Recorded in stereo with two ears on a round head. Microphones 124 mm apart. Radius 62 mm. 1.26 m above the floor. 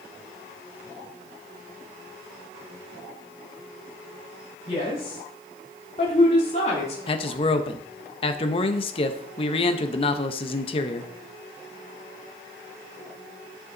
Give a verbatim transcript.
Yes, but who decides? Hatches were open. After mooring the skiff, we re-entered the Nautilus's interior.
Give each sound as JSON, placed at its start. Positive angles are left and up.
{"t": 4.7, "sound": "a woman speaking", "side_deg": 40, "distance_m": 4.5}
{"t": 7.1, "sound": "a man speaking", "side_deg": 40, "distance_m": 1.0}